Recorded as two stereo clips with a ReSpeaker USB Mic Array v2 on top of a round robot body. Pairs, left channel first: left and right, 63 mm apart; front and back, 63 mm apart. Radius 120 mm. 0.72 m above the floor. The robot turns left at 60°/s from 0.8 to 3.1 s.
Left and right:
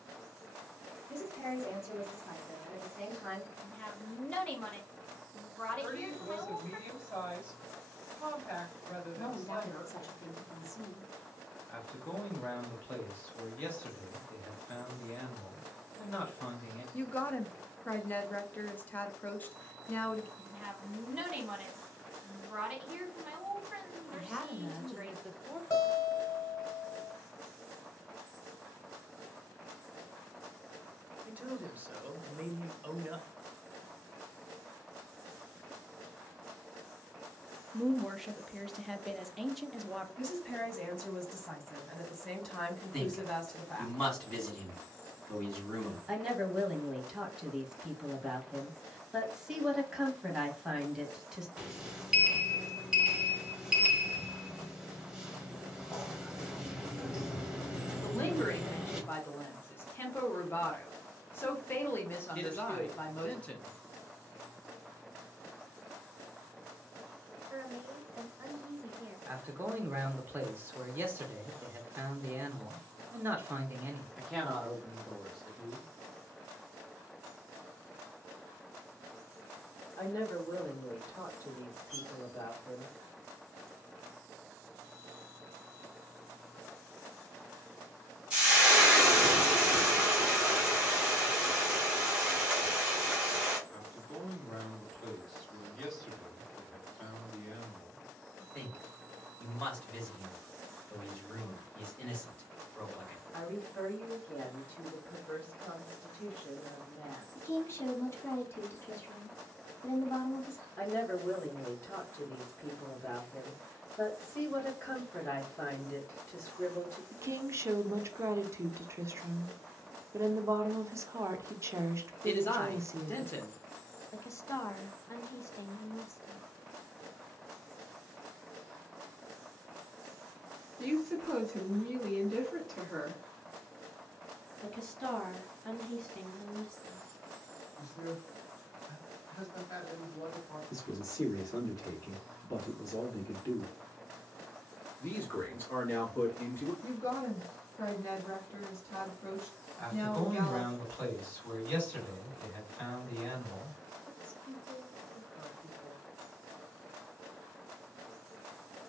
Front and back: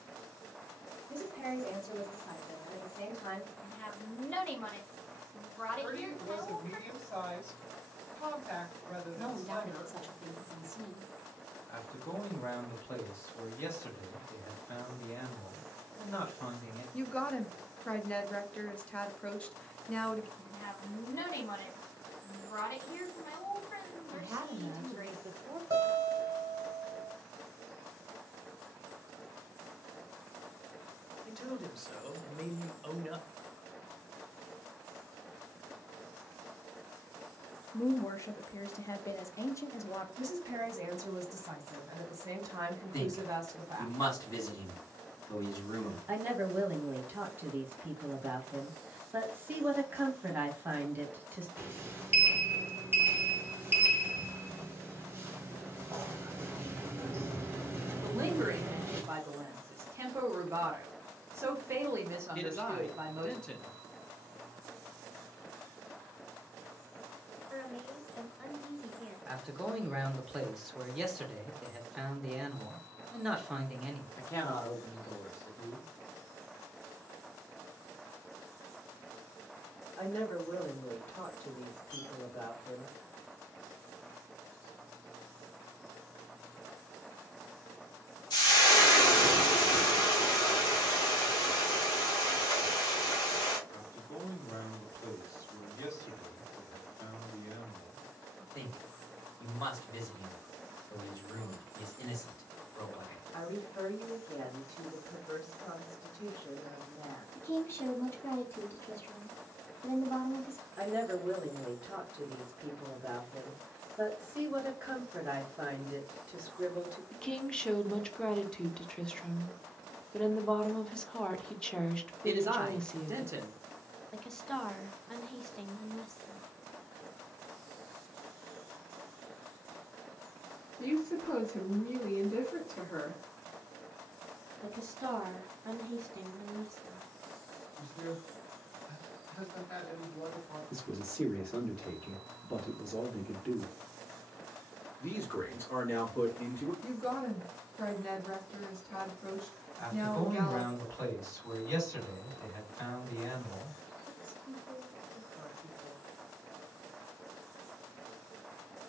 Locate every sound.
1.1 s a woman speaking: 130° left, 1.0 m; by 3.5 s 10° left, 1.0 m
3.6 s a woman speaking: 40° left, 0.8 m
5.8 s a woman speaking: 50° left, 1.7 m
9.2 s a woman speaking: 100° left, 0.9 m
11.7 s a man speaking: 35° left, 0.9 m
16.9 s a woman speaking: 55° left, 0.6 m
20.4 s a woman speaking: 20° right, 1.1 m
24.1 s a woman speaking: straight behind, 0.6 m
25.7 s a guitar: 140° left, 1.0 m
31.2 s a man speaking: 100° right, 0.8 m
37.7 s a woman speaking: 5° right, 0.5 m
40.2 s a woman speaking: 165° left, 0.9 m
42.9 s a man speaking: 15° left, 1.8 m
46.1 s a woman speaking: 160° right, 0.9 m
51.6 s a sliding door: 165° right, 0.9 m
58.0 s a woman speaking: 140° left, 0.8 m
62.4 s a man speaking: 55° left, 0.7 m
67.5 s a woman speaking: 90° right, 1.0 m
69.3 s a man speaking: 100° right, 0.6 m
74.2 s a man speaking: straight ahead, 0.7 m
80.0 s a woman speaking: 65° left, 1.5 m
81.9 s cutlery clinking: 10° left, 1.6 m
88.3 s frying: 15° right, 0.6 m
93.7 s a man speaking: 5° left, 1.5 m
98.5 s a man speaking: 25° left, 1.6 m
103.3 s a woman speaking: 25° left, 1.3 m
107.3 s a woman speaking: 45° left, 1.1 m
110.8 s a woman speaking: 120° left, 1.0 m
117.1 s a woman speaking: 75° right, 0.6 m
122.2 s a man speaking: 135° left, 0.7 m
124.1 s a woman speaking: 80° left, 0.6 m
130.8 s a woman speaking: straight ahead, 1.5 m
134.6 s a woman speaking: 145° left, 1.2 m
137.8 s a man speaking: 65° left, 1.5 m
140.7 s a man speaking: 75° left, 1.5 m
145.0 s a man speaking: 45° left, 1.2 m
146.8 s a woman speaking: 80° left, 1.7 m
149.8 s a man speaking: 35° left, 1.8 m
154.1 s a woman speaking: 35° left, 1.1 m